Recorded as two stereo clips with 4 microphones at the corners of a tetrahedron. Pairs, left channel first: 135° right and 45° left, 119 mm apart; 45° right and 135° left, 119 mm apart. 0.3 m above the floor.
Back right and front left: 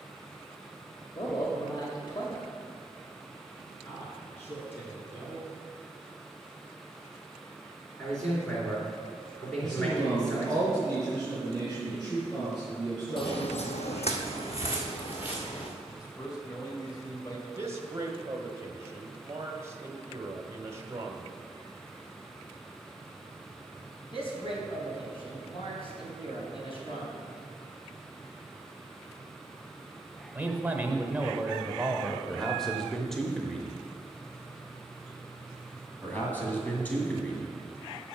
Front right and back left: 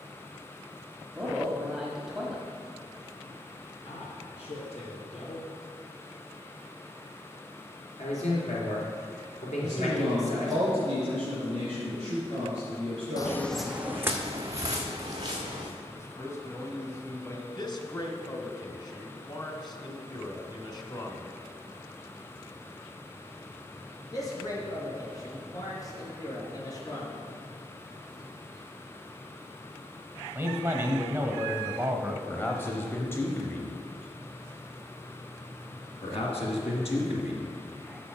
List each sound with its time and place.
1.1 s a man speaking: 145° right, 1.3 m
3.8 s a man speaking: 65° right, 3 m
8.0 s a man speaking: 50° right, 3.5 m
9.6 s a man speaking: 175° left, 4 m
13.2 s footsteps: 100° right, 0.6 m; by 15.7 s 175° right, 2.5 m
15.8 s a man speaking: 100° right, 1.4 m
17.6 s a man speaking: 10° right, 1.3 m
24.1 s a man speaking: 100° right, 3 m
30.3 s a man speaking: 100° left, 0.9 m
32.3 s a man speaking: 55° right, 0.9 m
36.0 s a man speaking: 60° right, 2.5 m